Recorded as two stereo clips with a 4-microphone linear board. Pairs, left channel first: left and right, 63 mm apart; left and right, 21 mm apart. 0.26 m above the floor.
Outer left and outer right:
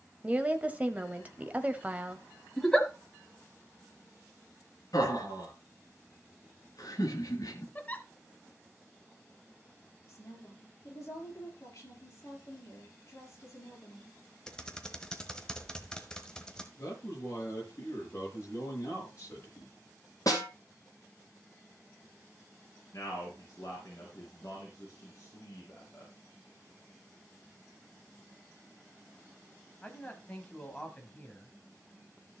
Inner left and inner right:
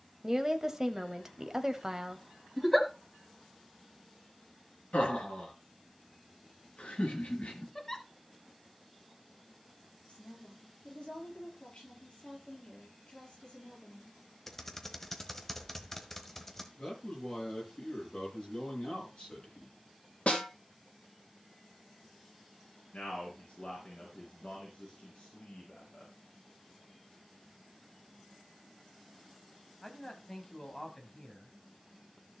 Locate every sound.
0.2 s a woman speaking: 20° right (ahead or behind), 1.0 m
2.6 s a giggle: 10° left (ahead or behind), 1.5 m
4.9 s laughter: 65° left (ahead or behind), 3 m
7.8 s a giggle: 25° left (ahead or behind), 0.9 m
10.1 s a woman speaking: 50° left (ahead or behind), 6.5 m
14.5 s typing on a keyboard: 15° left (ahead or behind), 1.2 m
16.8 s a man speaking: 45° left (ahead or behind), 6.5 m
20.3 s a snare drum: 65° left (ahead or behind), 3 m
22.9 s a man speaking: 50° left (ahead or behind), 4 m
29.8 s a man speaking: 20° left (ahead or behind), 1.9 m